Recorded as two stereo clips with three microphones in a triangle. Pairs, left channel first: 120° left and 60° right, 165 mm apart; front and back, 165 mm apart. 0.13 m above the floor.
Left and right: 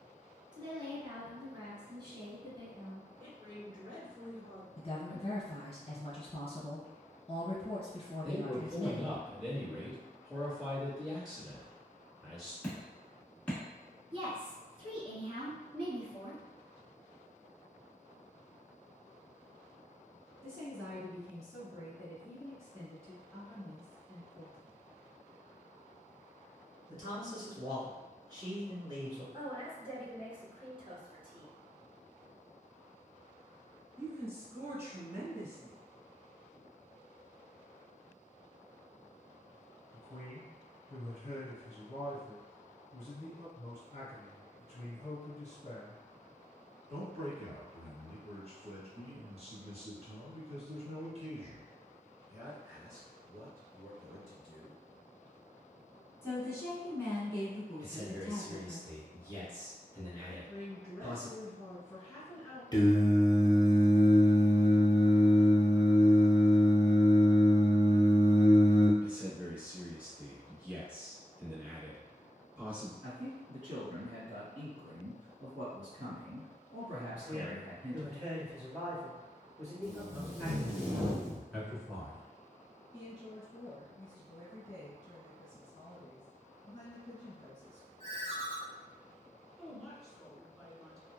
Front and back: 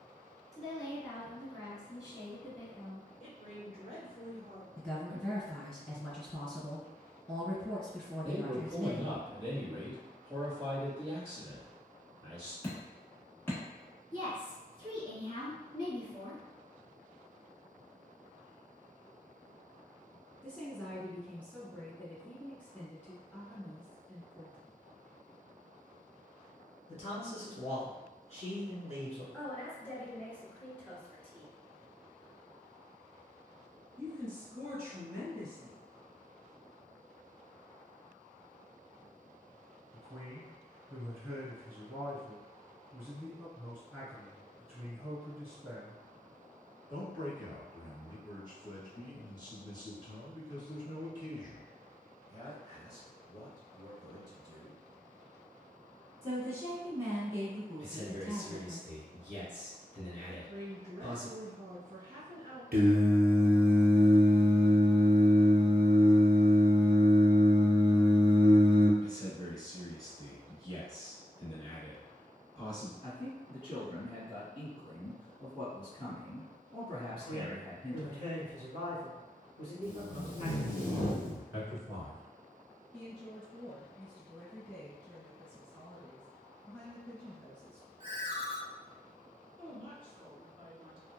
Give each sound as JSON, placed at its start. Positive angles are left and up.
{"t": 0.5, "sound": "a woman speaking", "azimuth_deg": -45, "distance_m": 1.2}
{"t": 3.2, "sound": "a woman speaking", "azimuth_deg": -10, "distance_m": 1.4}
{"t": 4.8, "sound": "a woman speaking", "azimuth_deg": 85, "distance_m": 2.0}
{"t": 8.2, "sound": "a man speaking", "azimuth_deg": 25, "distance_m": 1.8}
{"t": 12.6, "sound": "hammering", "azimuth_deg": 50, "distance_m": 1.0}
{"t": 14.1, "sound": "a woman speaking", "azimuth_deg": -35, "distance_m": 1.6}
{"t": 20.4, "sound": "a woman speaking", "azimuth_deg": -55, "distance_m": 1.5}
{"t": 26.9, "sound": "a man speaking", "azimuth_deg": -10, "distance_m": 1.7}
{"t": 29.3, "sound": "a woman speaking", "azimuth_deg": -70, "distance_m": 1.7}
{"t": 34.0, "sound": "a woman speaking", "azimuth_deg": -125, "distance_m": 1.3}
{"t": 39.9, "sound": "a man speaking", "azimuth_deg": 90, "distance_m": 1.6}
{"t": 46.9, "sound": "a man speaking", "azimuth_deg": -45, "distance_m": 1.4}
{"t": 52.3, "sound": "a man speaking", "azimuth_deg": -10, "distance_m": 1.8}
{"t": 56.2, "sound": "a woman speaking", "azimuth_deg": 155, "distance_m": 1.1}
{"t": 57.8, "sound": "a man speaking", "azimuth_deg": 5, "distance_m": 1.6}
{"t": 60.3, "sound": "a woman speaking", "azimuth_deg": -165, "distance_m": 1.8}
{"t": 62.7, "sound": "singing", "azimuth_deg": -175, "distance_m": 0.8}
{"t": 69.0, "sound": "a man speaking", "azimuth_deg": 10, "distance_m": 1.1}
{"t": 73.0, "sound": "a man speaking", "azimuth_deg": -40, "distance_m": 1.8}
{"t": 77.1, "sound": "a man speaking", "azimuth_deg": -5, "distance_m": 1.6}
{"t": 79.8, "sound": "tape being pulled", "azimuth_deg": 0, "distance_m": 1.7}
{"t": 81.5, "sound": "a man speaking", "azimuth_deg": -150, "distance_m": 1.4}
{"t": 82.9, "sound": "a woman speaking", "azimuth_deg": 85, "distance_m": 2.0}
{"t": 88.0, "sound": "a ringtone", "azimuth_deg": 140, "distance_m": 0.9}
{"t": 89.6, "sound": "a woman speaking", "azimuth_deg": -155, "distance_m": 1.2}